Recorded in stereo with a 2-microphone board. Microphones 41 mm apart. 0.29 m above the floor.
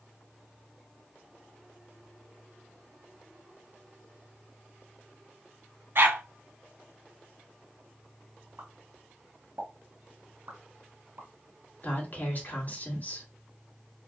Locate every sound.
6.0 s a dog barking: 65° right (ahead or behind), 0.7 m
8.6 s a pop: 70° right (ahead or behind), 1.0 m
11.8 s a woman speaking: 50° left (ahead or behind), 2.5 m